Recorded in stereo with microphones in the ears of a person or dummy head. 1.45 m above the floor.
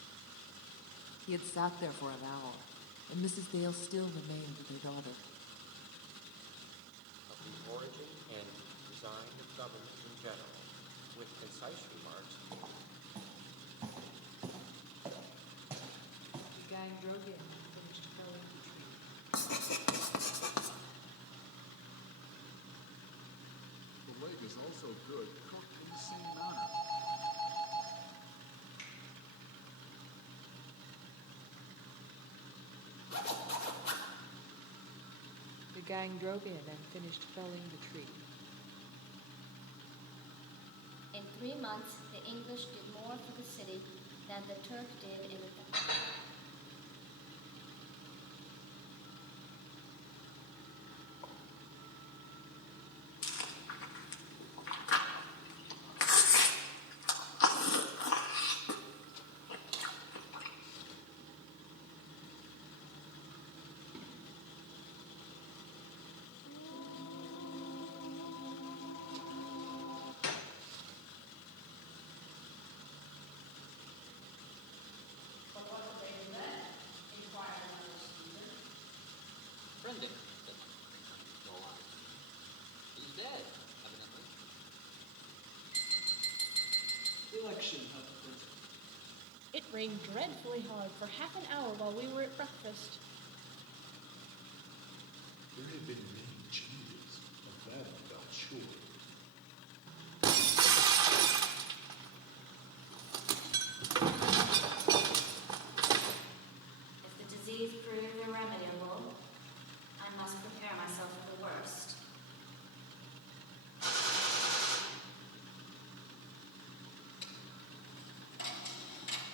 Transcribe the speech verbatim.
He had sat there for an hour, and Missus Dale still remained with her daughter. Of the origin and design of government in general, with concise remarks. The gang drove in and finished felling the tree. The leg is also good, cooked in the same manner. The gang drove in and finished felling the tree. In three months, the English did more for the city than the Turk did in the... Brendan, no lie. He's dead, evidently. Election happened. It rained dreadfully hard for half an hour while we were at breakfast. There had been many changes, of that I got sure. If the disease proved irremediable, I must prepare myself for the worst.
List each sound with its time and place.
1.3 s a woman speaking: 60° left (ahead or behind), 0.7 m
7.3 s a man speaking: 25° right (ahead or behind), 1.2 m
12.5 s footsteps: 15° right (ahead or behind), 2.5 m; by 16.4 s 10° right (ahead or behind), 4.5 m
16.6 s a woman speaking: 45° left (ahead or behind), 1.7 m
19.3 s writing: 55° left (ahead or behind), 0.9 m
24.1 s a man speaking: 75° left (ahead or behind), 0.9 m
25.9 s a phone ringing: 35° left (ahead or behind), 2.5 m
28.8 s a finger snap: 80° left, 4.5 m
33.1 s a zipper: 65° left (ahead or behind), 2.5 m
35.7 s a woman speaking: 15° right (ahead or behind), 0.6 m
41.1 s a woman speaking: 10° left (ahead or behind), 1.7 m
45.7 s dishes clattering: 70° left (ahead or behind), 3.5 m
51.2 s writing: 30° left (ahead or behind), 1.2 m
53.2 s chewing: 60° left (ahead or behind), 1.2 m
59.7 s a snare drum: 30° right (ahead or behind), 1.0 m
63.9 s an explosion: 5° right (ahead or behind), 1.5 m
66.5 s singing: 60° left (ahead or behind), 0.9 m
70.2 s a gunshot: 65° left (ahead or behind), 0.8 m
75.5 s a woman speaking: 40° left (ahead or behind), 8 m
79.8 s a man speaking: 30° left (ahead or behind), 1.7 m
85.7 s tapping: 35° left (ahead or behind), 3 m
87.3 s a man speaking: 20° left (ahead or behind), 4 m
89.5 s a woman speaking: 30° right (ahead or behind), 0.7 m
95.6 s a man speaking: 55° left (ahead or behind), 3 m
100.2 s breaking glass: 20° right (ahead or behind), 0.7 m
107.0 s a woman speaking: 90° left, 5 m
113.8 s a gunshot: 35° left (ahead or behind), 6 m
117.2 s a dropped coin: 55° left (ahead or behind), 3 m